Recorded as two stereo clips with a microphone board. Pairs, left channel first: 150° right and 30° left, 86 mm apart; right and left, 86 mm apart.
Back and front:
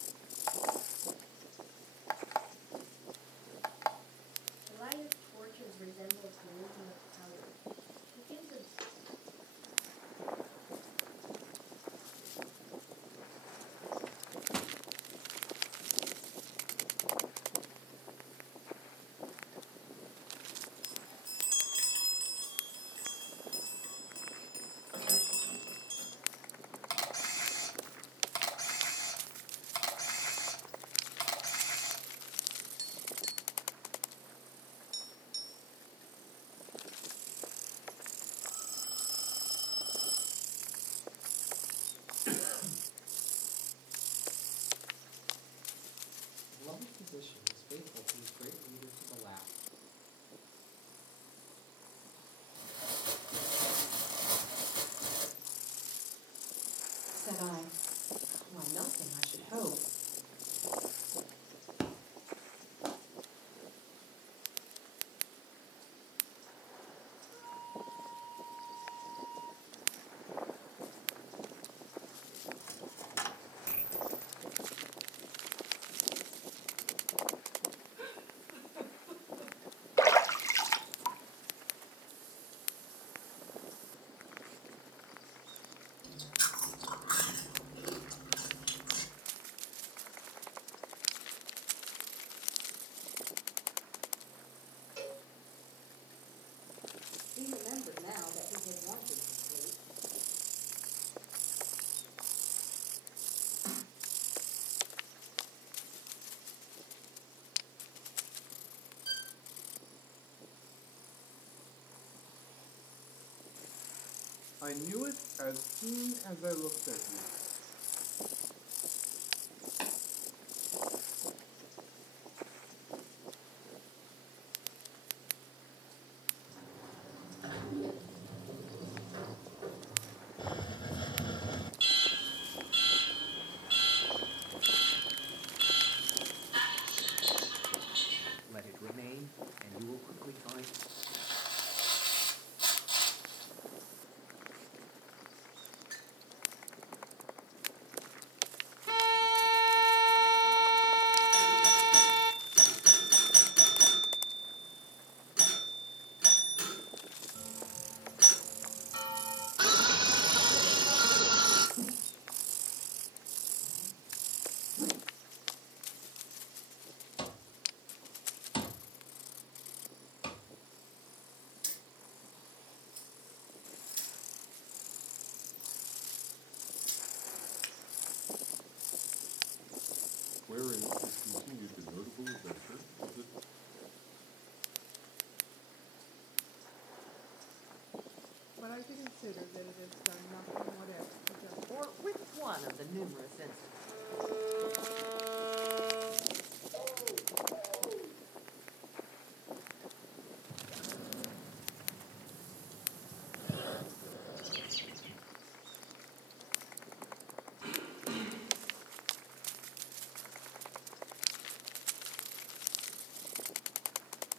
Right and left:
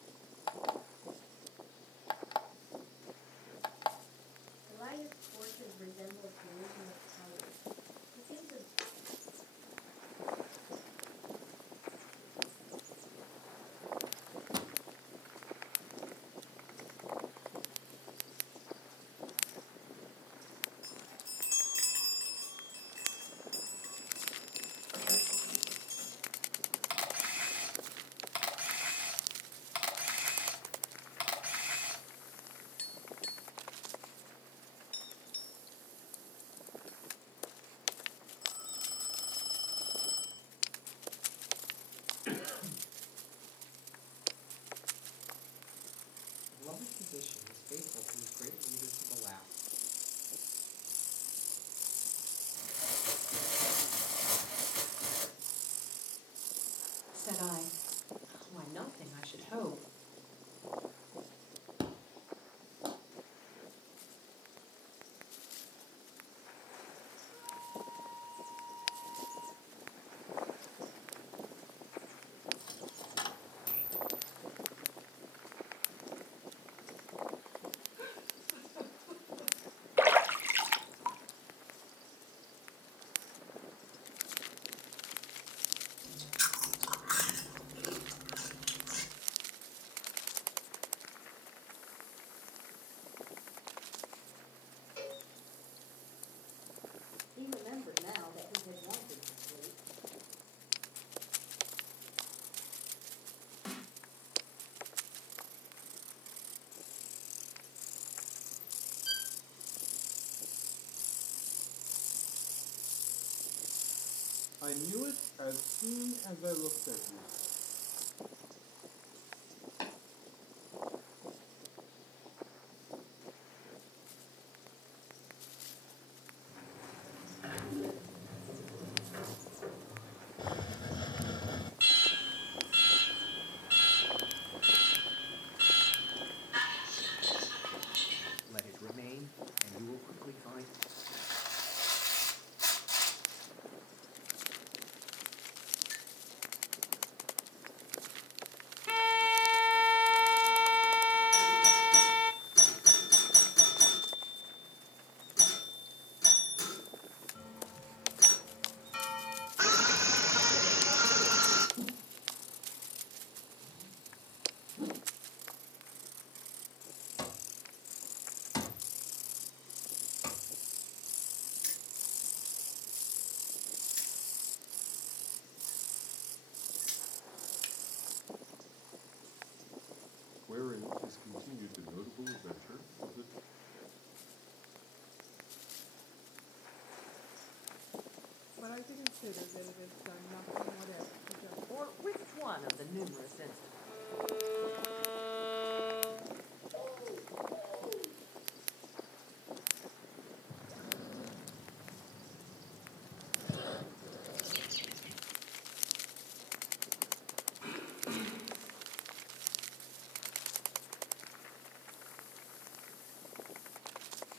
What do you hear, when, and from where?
0.5 s an alarm clock: 100° right, 0.6 m
4.7 s a woman speaking: 40° right, 4.5 m
8.8 s a dropped coin: 5° left, 3 m
14.1 s a microwave: 125° left, 0.5 m
20.8 s a chime: 35° left, 1.7 m
26.9 s a camera shutter: 165° left, 1.5 m
32.8 s tapping: 15° right, 0.5 m
38.4 s a phone ringing: 125° right, 1.4 m
42.2 s a cough: 15° right, 4 m
46.5 s a man speaking: 165° right, 1.6 m
52.5 s tearing paper: straight ahead, 2.5 m
57.1 s a woman speaking: 10° right, 3.5 m
61.8 s an explosion: 115° left, 1.0 m
67.3 s a flute: 155° left, 1.1 m
72.6 s a dropped coin: 95° right, 0.8 m
78.0 s a giggle: 35° right, 4.5 m
80.0 s a splash: 155° left, 0.6 m
86.0 s chewing: 175° right, 2.5 m
95.0 s a cowbell: 20° right, 4.5 m
97.4 s a woman speaking: 60° left, 1.6 m
103.7 s a snare drum: straight ahead, 0.7 m
109.0 s a violin: 175° left, 1.8 m
114.6 s a man speaking: 90° right, 1.3 m
119.8 s tapping: 45° right, 3.5 m
126.5 s a sliding door: 25° left, 1.2 m
130.4 s a hiss: 120° right, 0.5 m
131.8 s an alarm: 25° left, 2 m
138.5 s a man speaking: 30° right, 1.1 m
140.7 s tearing paper: 135° right, 1.6 m
145.9 s a clink: 10° right, 4.5 m
148.9 s a violin: 20° left, 0.6 m
151.3 s a doorbell: 45° right, 4 m
157.3 s a bell: 175° left, 2.0 m
159.6 s a scream: 35° left, 0.9 m
161.8 s a whoosh: 80° left, 0.6 m
167.2 s an alarm clock: 135° right, 1.1 m
171.6 s keys jangling: 10° left, 1.3 m
177.6 s a finger snap: 90° right, 0.8 m
180.5 s a man speaking: 55° left, 1.4 m
182.3 s a clink: 125° left, 2.5 m
188.6 s a woman speaking: 115° right, 0.7 m
191.7 s a woman speaking: 30° right, 1.1 m
193.9 s a violin: 25° right, 0.9 m
196.7 s a bird: 75° right, 1.6 m
200.5 s breathing: 110° right, 0.7 m
204.4 s a bird: 150° left, 1.8 m
207.6 s throat clearing: 25° right, 4.5 m